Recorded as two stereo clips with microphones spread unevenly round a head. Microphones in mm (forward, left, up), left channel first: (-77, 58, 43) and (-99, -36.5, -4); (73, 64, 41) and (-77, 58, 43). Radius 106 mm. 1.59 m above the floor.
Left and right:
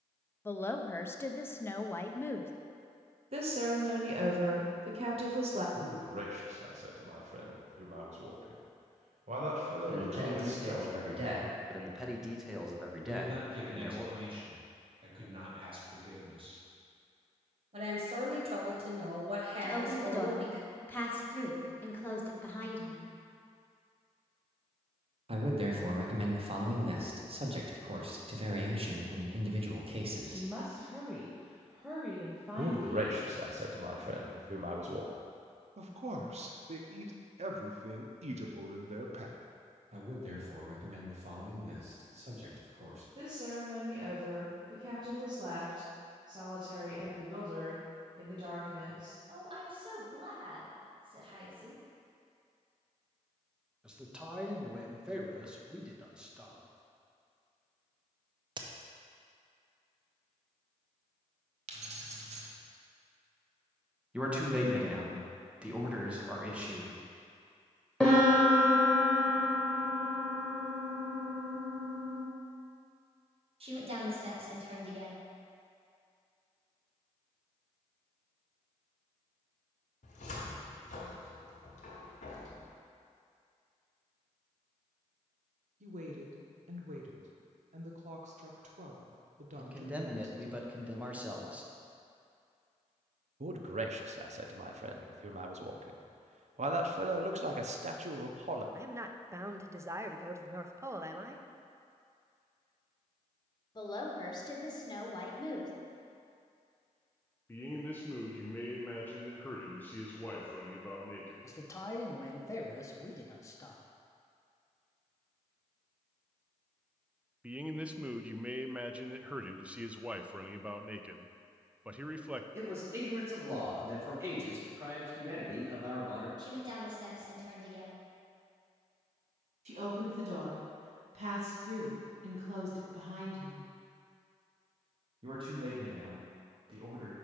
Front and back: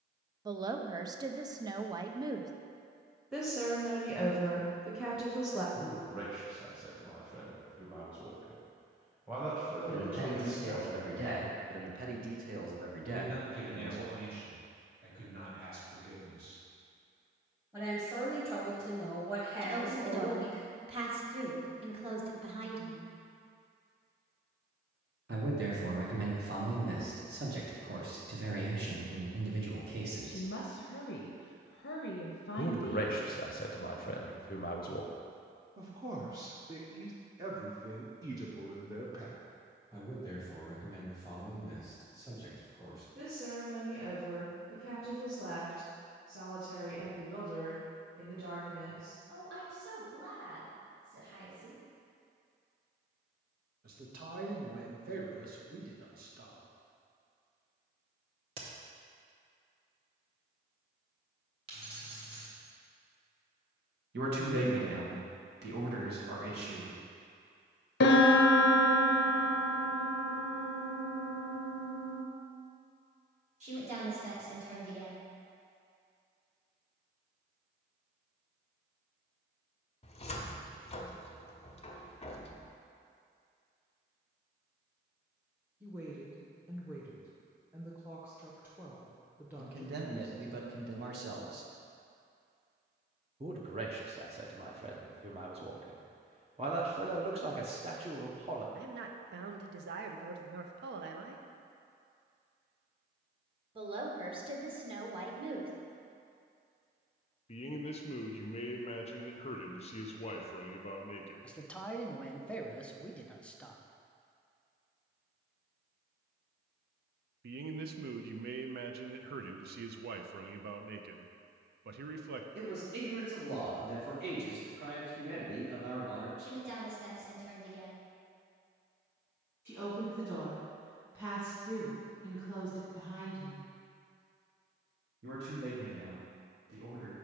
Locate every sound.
0.5 s a woman speaking: 120° left, 0.5 m
3.3 s a woman speaking: 90° right, 1.0 m
5.8 s a man speaking: 95° right, 1.3 m
9.9 s a man speaking: 130° right, 2 m
11.7 s a man speaking: 160° left, 1.2 m
13.0 s a man speaking: 135° right, 2 m
17.7 s a woman speaking: 100° right, 1.6 m
19.6 s a woman speaking: 135° left, 1.3 m
25.3 s a man speaking: 135° right, 1.3 m
30.2 s a woman speaking: 5° right, 0.5 m
32.6 s a man speaking: 45° right, 0.5 m
35.8 s a man speaking: 105° right, 0.6 m
39.9 s a man speaking: 105° right, 1.9 m
43.1 s a woman speaking: 145° right, 1.8 m
49.3 s a woman speaking: 145° right, 1.6 m
53.8 s a man speaking: 165° left, 1.3 m
58.6 s a crack: 155° right, 0.7 m
61.7 s keys jangling: 115° right, 0.8 m
64.1 s a man speaking: 175° left, 1.7 m
68.0 s a piano: straight ahead, 0.5 m
73.6 s a woman speaking: 120° right, 2.0 m
80.0 s a cupboard door: 50° left, 0.8 m
85.8 s a woman speaking: 95° right, 0.8 m
89.6 s a man speaking: straight behind, 1.1 m
93.4 s a man speaking: 115° right, 0.6 m
98.8 s a woman speaking: 175° right, 0.6 m
103.8 s a woman speaking: 125° left, 1.3 m
107.5 s a man speaking: 35° left, 0.6 m
111.4 s a man speaking: 85° left, 0.7 m
117.4 s a man speaking: 170° left, 0.5 m
122.5 s a man speaking: 170° right, 2.5 m
126.4 s a woman speaking: 150° right, 2.5 m
129.7 s a woman speaking: 95° right, 2.0 m
135.2 s a man speaking: 140° right, 1.0 m